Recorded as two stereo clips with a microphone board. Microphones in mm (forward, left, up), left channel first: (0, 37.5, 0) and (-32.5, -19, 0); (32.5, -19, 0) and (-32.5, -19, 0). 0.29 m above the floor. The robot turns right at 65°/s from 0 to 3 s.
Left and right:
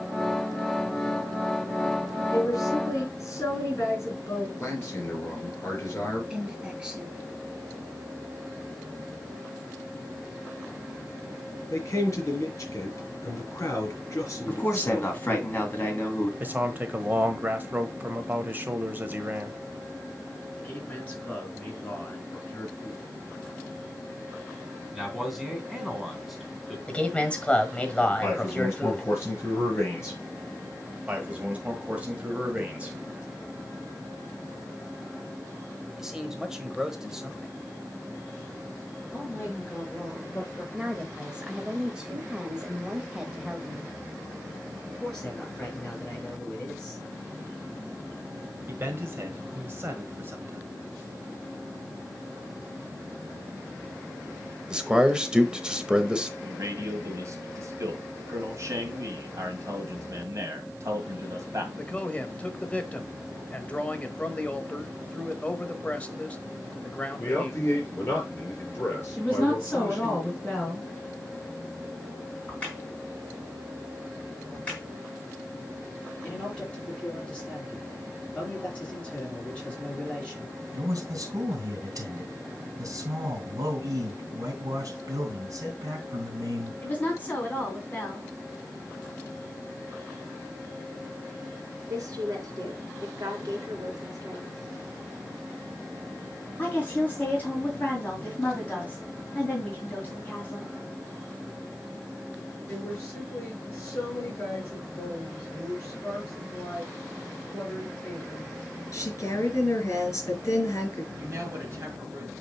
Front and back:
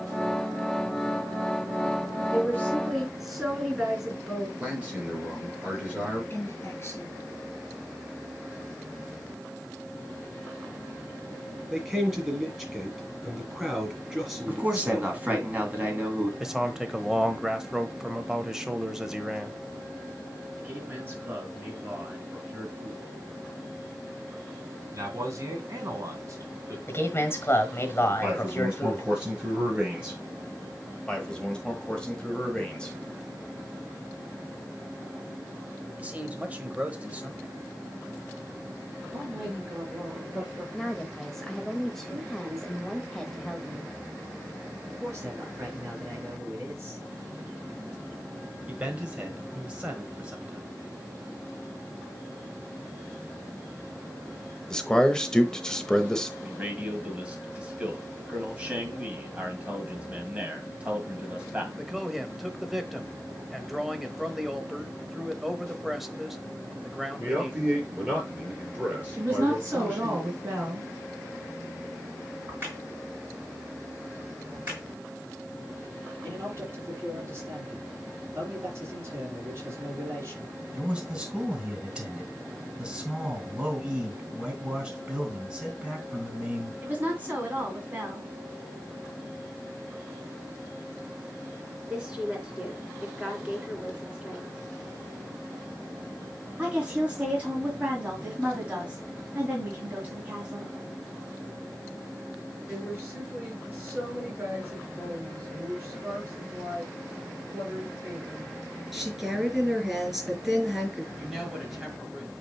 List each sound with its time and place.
2.3 s a woman speaking: 50° left, 3.5 m; by 4.5 s 95° left, 3.5 m
4.6 s a man speaking: 115° left, 4.5 m
6.3 s a woman speaking: 50° right, 3 m
11.7 s a man speaking: 100° left, 3.5 m
14.5 s a man speaking: 115° left, 1.9 m
16.4 s a man speaking: 105° right, 1.0 m
20.6 s a man speaking: 120° left, 3.5 m
24.9 s a man speaking: 150° left, 3 m
26.9 s a man speaking: straight ahead, 1.5 m
28.2 s a man speaking: 105° left, 4 m
31.1 s a man speaking: 65° right, 1.7 m
36.0 s a man speaking: 170° left, 0.9 m
39.1 s a woman speaking: 115° left, 4.5 m
40.7 s a woman speaking: 75° right, 1.1 m
44.9 s a man speaking: 130° left, 4.5 m
48.7 s a man speaking: 125° right, 1.5 m
54.7 s a man speaking: 65° right, 0.9 m
56.4 s a man speaking: 115° right, 2.0 m
61.8 s a man speaking: 95° left, 0.9 m
67.2 s a man speaking: 115° left, 4 m
69.2 s a woman speaking: 130° left, 2.5 m
72.5 s a crack: 125° left, 3 m
76.2 s a man speaking: 130° left, 4 m
80.7 s a man speaking: 105° right, 3.5 m
86.8 s a woman speaking: 120° left, 2.5 m
91.9 s a woman speaking: 105° right, 3 m
96.6 s a woman speaking: 115° left, 2.5 m
102.7 s a woman speaking: 120° left, 5 m
108.9 s a woman speaking: 95° left, 4 m
111.2 s a woman speaking: 100° right, 1.7 m